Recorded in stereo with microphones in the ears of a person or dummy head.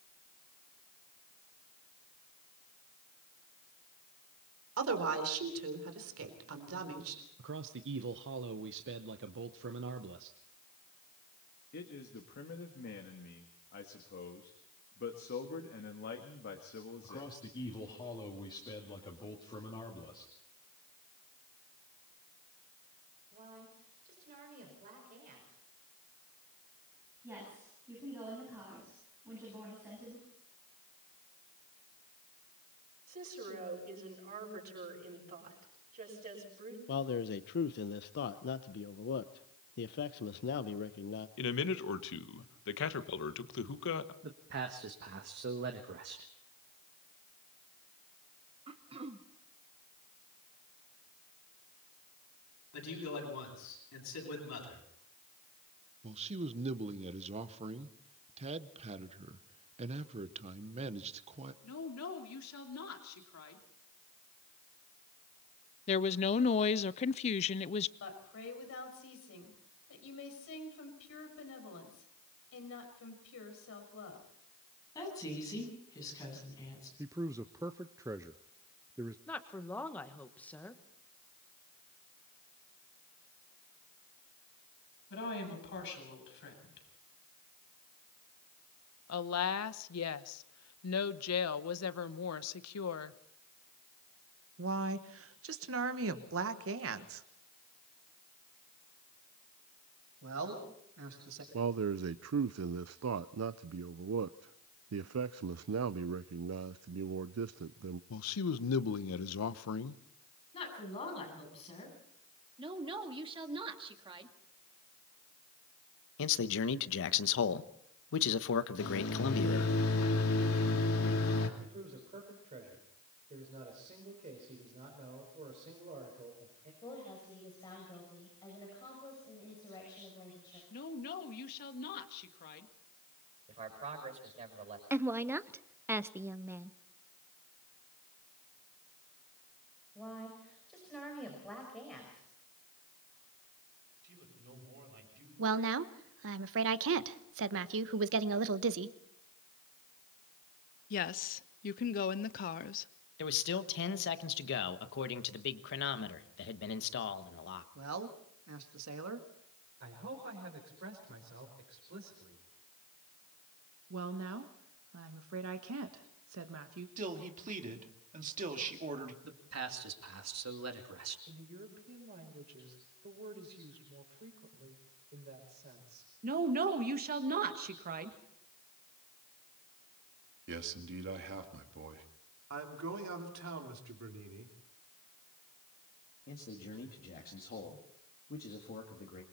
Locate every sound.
4.8 s a woman speaking: 80° right, 3.5 m
7.4 s a man speaking: 65° right (ahead or behind), 0.9 m
11.7 s a man speaking: 50° left (ahead or behind), 1.6 m
17.0 s a man speaking: 30° left (ahead or behind), 2.5 m
23.3 s a woman speaking: 50° right (ahead or behind), 6 m
27.2 s a woman speaking: 15° right (ahead or behind), 9.5 m
33.1 s a woman speaking: 45° right (ahead or behind), 6.5 m
36.9 s a man speaking: 55° left (ahead or behind), 0.7 m
41.4 s a man speaking: 70° left (ahead or behind), 1.2 m
44.2 s a man speaking: 50° right (ahead or behind), 1.2 m
48.7 s throat clearing: 25° right (ahead or behind), 1.1 m
52.7 s a man speaking: 80° left, 8 m
56.0 s a man speaking: 35° right (ahead or behind), 1.0 m
61.6 s a woman speaking: 90° left, 2.5 m
65.9 s a woman speaking: 35° left (ahead or behind), 0.5 m
68.0 s a woman speaking: 75° left (ahead or behind), 5.5 m
75.0 s a woman speaking: 20° left (ahead or behind), 9.5 m
77.0 s a man speaking: 10° right (ahead or behind), 0.5 m
79.3 s a woman speaking: 10° left (ahead or behind), 1.4 m
85.1 s a woman speaking: 65° left (ahead or behind), 8 m
89.1 s a woman speaking: 85° left, 0.9 m
94.6 s a woman speaking: 65° right (ahead or behind), 1.4 m
100.2 s a man speaking: 70° right (ahead or behind), 5.5 m
101.5 s a man speaking: 75° right (ahead or behind), 0.5 m
108.1 s a man speaking: 80° left, 0.8 m
110.5 s a woman speaking: 30° left (ahead or behind), 8.5 m
112.6 s a woman speaking: 25° right (ahead or behind), 1.9 m
116.2 s a man speaking: 70° left (ahead or behind), 1.0 m
118.8 s a microwave: 80° left, 2.5 m
121.6 s a man speaking: 40° right (ahead or behind), 4.5 m
126.8 s a woman speaking: 20° left (ahead or behind), 7 m
130.7 s a woman speaking: 55° left (ahead or behind), 1.8 m
133.5 s a man speaking: 35° right (ahead or behind), 5.5 m
134.9 s a woman speaking: 10° right (ahead or behind), 0.7 m
139.9 s a woman speaking: centre (ahead or behind), 5 m
144.0 s a man speaking: 60° right (ahead or behind), 8 m
145.4 s a woman speaking: 75° right (ahead or behind), 1.0 m
150.9 s a woman speaking: 45° left (ahead or behind), 0.5 m
153.2 s a man speaking: 65° left (ahead or behind), 1.3 m
157.8 s a man speaking: 85° right, 1.9 m
159.8 s a man speaking: 60° right (ahead or behind), 5 m
163.9 s a woman speaking: 70° right (ahead or behind), 1.2 m
167.0 s a man speaking: 40° right (ahead or behind), 2.5 m
169.2 s a man speaking: 80° right, 2.5 m
171.3 s a woman speaking: 45° right (ahead or behind), 5.5 m
176.2 s a woman speaking: 45° right (ahead or behind), 1.6 m
180.5 s a man speaking: 65° right (ahead or behind), 2 m
182.5 s a man speaking: 85° right, 3 m
186.3 s a man speaking: 50° left (ahead or behind), 2 m